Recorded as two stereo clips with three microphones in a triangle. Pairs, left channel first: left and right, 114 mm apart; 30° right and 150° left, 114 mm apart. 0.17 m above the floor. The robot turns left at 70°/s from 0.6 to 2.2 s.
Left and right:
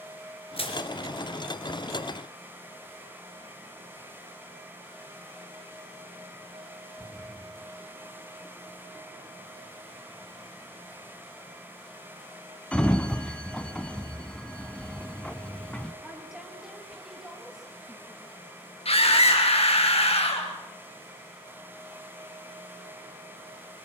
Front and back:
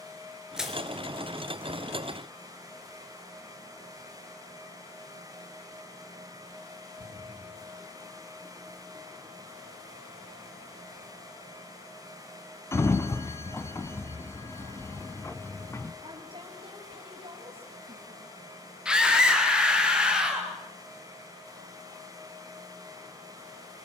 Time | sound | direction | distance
0.6 | crushing | 65° left | 3 m
7.0 | a splash | 5° left | 6 m
12.7 | a sliding door | 15° left | 1.1 m
16.0 | a woman speaking | 175° right | 4 m
18.9 | a scream | 70° left | 3.5 m